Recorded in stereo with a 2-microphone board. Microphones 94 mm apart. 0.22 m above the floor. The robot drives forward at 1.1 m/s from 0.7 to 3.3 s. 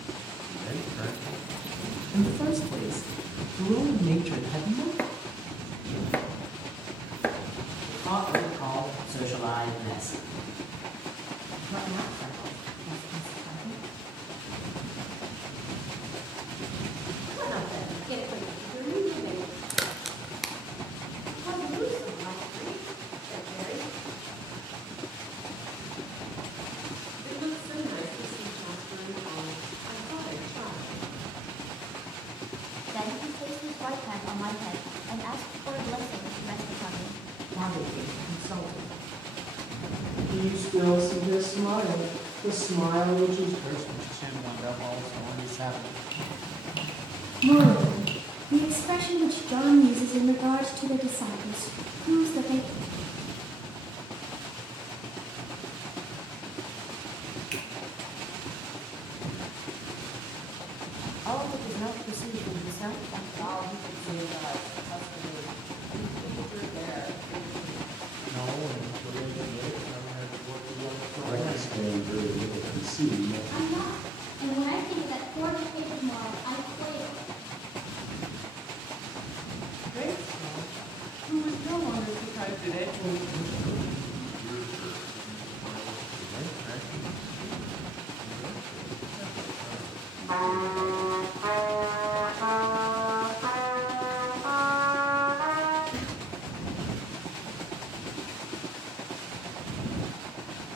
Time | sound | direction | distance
0.5 | a man speaking | centre (ahead or behind) | 1.1 m
2.1 | a woman speaking | 5° right (ahead or behind) | 1.0 m
5.0 | chopping | 20° left (ahead or behind) | 0.7 m
7.9 | a man speaking | 30° left (ahead or behind) | 2 m
11.7 | a woman speaking | 55° right (ahead or behind) | 1.8 m
17.3 | a woman speaking | 50° right (ahead or behind) | 2.5 m
19.7 | a crack | centre (ahead or behind) | 0.9 m
21.3 | a woman speaking | 10° left (ahead or behind) | 3.5 m
27.2 | a woman speaking | 60° right (ahead or behind) | 2.5 m
32.9 | a woman speaking | centre (ahead or behind) | 1.3 m
37.5 | a woman speaking | 20° right (ahead or behind) | 1.9 m
40.3 | a woman speaking | 45° right (ahead or behind) | 3.5 m
43.6 | a man speaking | 40° right (ahead or behind) | 1.2 m
46.1 | dripping | 60° left (ahead or behind) | 1.2 m
47.4 | a woman speaking | 55° right (ahead or behind) | 2 m
57.5 | a finger snap | 10° left (ahead or behind) | 2.5 m
61.2 | a woman speaking | 25° left (ahead or behind) | 1.2 m
63.3 | a woman speaking | 25° left (ahead or behind) | 1.3 m
68.3 | a man speaking | 35° right (ahead or behind) | 1.1 m
71.2 | a man speaking | centre (ahead or behind) | 3 m
73.5 | a woman speaking | 45° left (ahead or behind) | 3.5 m
79.9 | a woman speaking | 25° left (ahead or behind) | 1.6 m
83.0 | a man speaking | 35° left (ahead or behind) | 1.6 m
86.2 | a man speaking | 10° right (ahead or behind) | 1.0 m
90.3 | a trumpet | 40° right (ahead or behind) | 1.9 m
95.9 | a thud | 15° right (ahead or behind) | 4 m